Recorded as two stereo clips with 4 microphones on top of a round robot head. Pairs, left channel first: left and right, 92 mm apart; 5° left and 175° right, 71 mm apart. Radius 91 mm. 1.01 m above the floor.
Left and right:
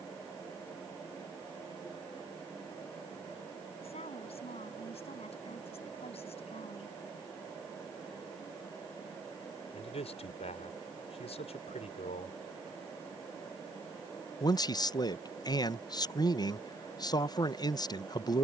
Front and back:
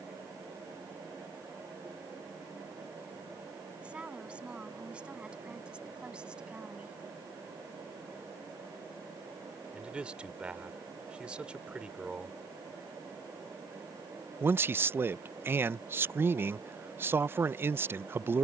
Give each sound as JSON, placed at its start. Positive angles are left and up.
{"t": 3.8, "sound": "a woman speaking", "azimuth_deg": 110}
{"t": 9.7, "sound": "a man speaking", "azimuth_deg": 110}
{"t": 14.4, "sound": "a man speaking", "azimuth_deg": 130}